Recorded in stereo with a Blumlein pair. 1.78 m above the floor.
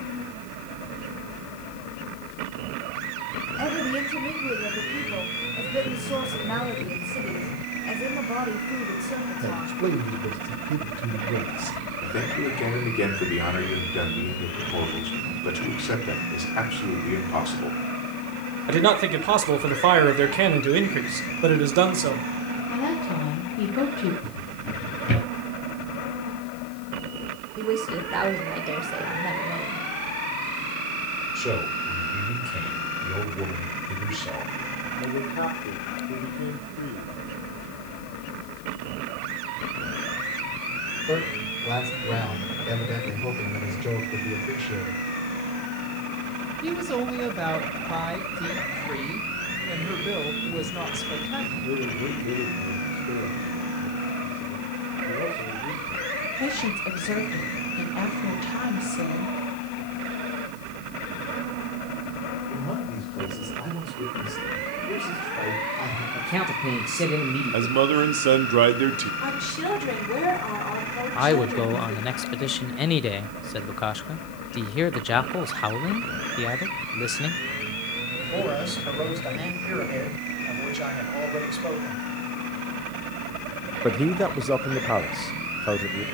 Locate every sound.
3.6 s a woman speaking: 5° right, 2 m
9.4 s a man speaking: 55° right, 1.4 m
12.0 s a man speaking: 35° left, 4 m
18.7 s a man speaking: 45° right, 1.4 m
22.7 s a woman speaking: 45° left, 2 m
24.2 s a drawer: 40° left, 4.5 m
27.6 s a woman speaking: 20° right, 2 m
31.4 s a man speaking: 10° left, 7.5 m
35.0 s a man speaking: 50° left, 1.6 m
41.1 s a man speaking: 25° left, 5.5 m
46.6 s a woman speaking: 5° right, 1.7 m
51.6 s a man speaking: 50° left, 1.9 m
56.4 s a woman speaking: 45° left, 2.5 m
62.5 s a man speaking: 30° left, 4.5 m
66.1 s a man speaking: straight ahead, 1.7 m
67.5 s a man speaking: 50° right, 1.0 m
69.2 s a woman speaking: 40° left, 4 m
71.2 s a man speaking: 30° left, 0.5 m
78.2 s a man speaking: 10° right, 3.5 m
83.8 s a man speaking: straight ahead, 0.7 m